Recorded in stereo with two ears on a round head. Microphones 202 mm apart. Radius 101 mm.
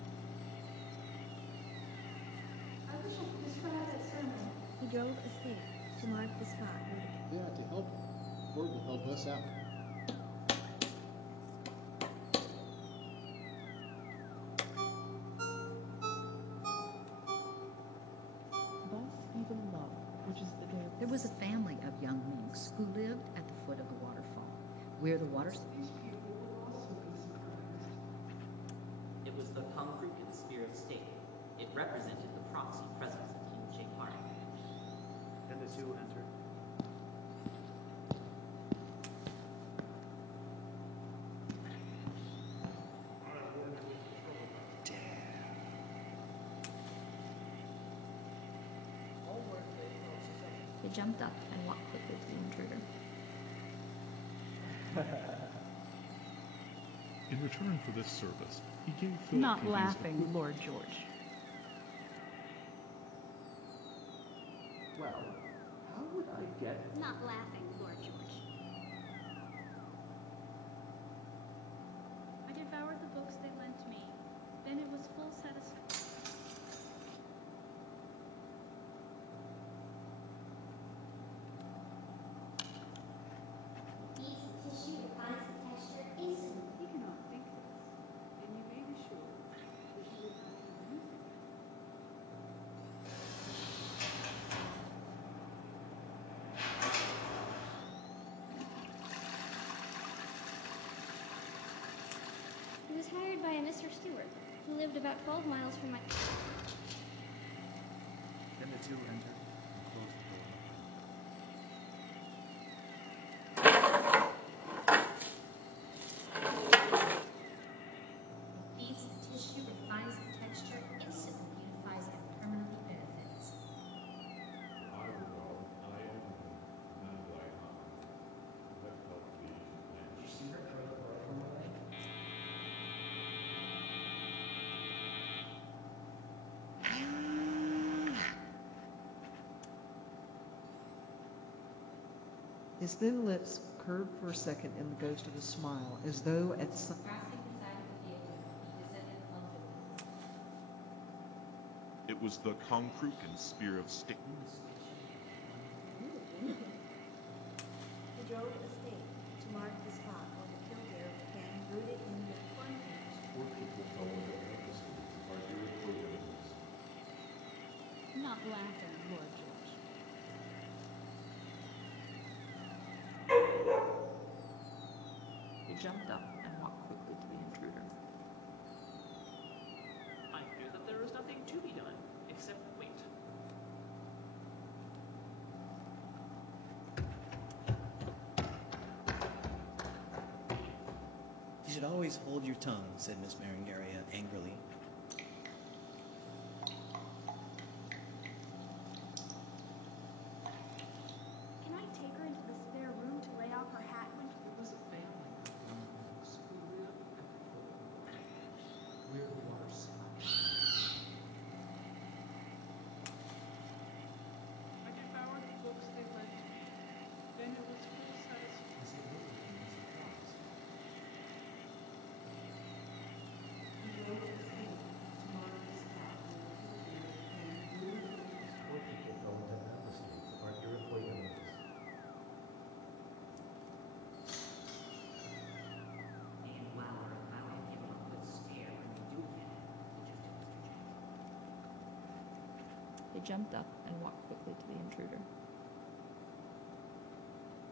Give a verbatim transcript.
I wish I could describe that sermon. He drove a stake to mark the spot where... Yeah, to help. Gord will help us out. Thus even love, which is the day of... There was a family of young monks who lived at the foot of the waterfall, where the water... These people will also be surprised. It was the congregant spear of state. It represented the proxy presence of King Jing-Har. Then the two entered. He jumped up and walked quickly to the intruder. In return for this service, he gave Philip Not laughing, a... Lord George. Well, how would I get... Not laughing, Lord George. I devoured the books they lent me. Then it was full satisfaction. Tissue defines the texture instantly. He cannot think this, and you may be sure that he would not have you think it. He was hired by a Mister Stewart, who lived about twelve miles from my... Then the two entered and closed the door. Tissue refines the texture, instantly beautifies, and permanently benefits. I will go. I own none do I come. Let help please. Did you see her try to borrow from my life? His thin lips curved for a second in the ghost of a smile, as though at some... It was the Konkrookan spear of stick. He drove a stake to mark the spot where the killdeer began rooted in the cornfields. Poor people fell into episodes of our Iroquois enemies. Not laughing, Lord George. He jumped up and walked quickly to the intruder. I fear that there is nothing to be done, except wait. You should always hold your tongue, said Miss Berengaria angrily. Can I take her into the spare room to lay off her hat when... It was a family of young monks who lived at the foot of the waterfall, where the water splashed. Books they lent me. Then it was full satisfaction. As it would have been surprised. He drove a stake to mark the spot where the killdeer began rooted in. Poor people fell into ambuscades of our Iroquois enemies. Meanwhile, I will give him a good scare when we do get him, suggested Mister James. He jumped up and walked quickly to the intruder.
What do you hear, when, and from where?
2.9 s a woman speaking: 15° right (ahead or behind), 9.5 m
4.8 s a woman speaking: 40° right (ahead or behind), 0.8 m
7.3 s a man speaking: 20° right (ahead or behind), 1.8 m
10.1 s hammering: 25° left (ahead or behind), 1.0 m
14.8 s a ringtone: 75° right (ahead or behind), 2.5 m
18.8 s a woman speaking: 20° right (ahead or behind), 1.1 m
21.0 s a woman speaking: 45° right (ahead or behind), 0.9 m
25.7 s a woman speaking: 85° right, 8.5 m
29.2 s a man speaking: 60° right (ahead or behind), 3 m
35.5 s a man speaking: 5° left (ahead or behind), 2.5 m
36.8 s footsteps: 25° left (ahead or behind), 1.1 m; by 42.8 s 70° right (ahead or behind), 3 m
43.2 s a man speaking: 60° right (ahead or behind), 9.5 m
44.9 s whispering: 35° right (ahead or behind), 0.9 m
49.2 s a man speaking: 20° left (ahead or behind), 4.5 m
50.8 s a woman speaking: 50° left (ahead or behind), 1.1 m
54.6 s laughter: 10° right (ahead or behind), 0.5 m
57.3 s a man speaking: 40° left (ahead or behind), 0.7 m
59.3 s a woman speaking: 10° right (ahead or behind), 0.7 m
65.0 s a man speaking: 20° right (ahead or behind), 2 m
66.9 s a woman speaking: 70° left (ahead or behind), 1.9 m
72.5 s a woman speaking: 55° right (ahead or behind), 1.4 m
75.9 s keys jangling: 70° right (ahead or behind), 1.1 m
82.6 s a crack: 20° left (ahead or behind), 1.5 m
84.0 s a woman speaking: 20° left (ahead or behind), 9 m
86.8 s a woman speaking: 30° left (ahead or behind), 1.7 m
93.0 s a sliding door: 40° left (ahead or behind), 6.5 m
98.5 s a toilet flushing: 70° left (ahead or behind), 1.4 m
102.9 s a woman speaking: 30° left (ahead or behind), 1.6 m
106.1 s a gunshot: 75° left (ahead or behind), 3 m
108.6 s a man speaking: 50° right (ahead or behind), 1.2 m
113.6 s a rattle: 10° right (ahead or behind), 0.6 m
118.5 s a woman speaking: 50° right (ahead or behind), 4.5 m
124.8 s a man speaking: 30° left (ahead or behind), 3.5 m
130.1 s a man speaking: 70° right (ahead or behind), 7 m
131.9 s a buzzer: 35° left (ahead or behind), 3 m
136.8 s a blender: 35° right (ahead or behind), 0.9 m
142.8 s a woman speaking: 5° left (ahead or behind), 0.9 m
147.0 s a woman speaking: 35° left (ahead or behind), 8 m
152.1 s a man speaking: 55° left (ahead or behind), 0.6 m
154.2 s a man speaking: 60° right (ahead or behind), 7.5 m
155.8 s laughter: 30° right (ahead or behind), 1.5 m
158.2 s a woman speaking: centre (ahead or behind), 3 m
163.1 s a man speaking: 20° left (ahead or behind), 8.5 m
168.1 s a woman speaking: 20° right (ahead or behind), 1.0 m
173.3 s a dog barking: centre (ahead or behind), 5 m
175.7 s a woman speaking: 60° left (ahead or behind), 1.4 m
180.3 s a woman speaking: 70° left (ahead or behind), 2.5 m
187.0 s running footsteps: 45° left (ahead or behind), 1.1 m; by 191.1 s 15° left (ahead or behind), 3.5 m
191.7 s a man speaking: 35° right (ahead or behind), 1.0 m
195.1 s dripping: 35° right (ahead or behind), 1.4 m
201.6 s a woman speaking: 55° left (ahead or behind), 2 m
204.4 s a woman speaking: 60° right (ahead or behind), 2.5 m
210.2 s a bird: 65° right (ahead or behind), 4 m
214.8 s a woman speaking: 50° left (ahead or behind), 1.7 m
218.8 s a man speaking: 35° right (ahead or behind), 5 m
223.8 s a woman speaking: 35° left (ahead or behind), 8 m
228.4 s a man speaking: 70° right (ahead or behind), 2 m
234.3 s keys jangling: 75° left (ahead or behind), 8 m
236.4 s a man speaking: 60° right (ahead or behind), 10 m
243.1 s a woman speaking: 30° right (ahead or behind), 0.6 m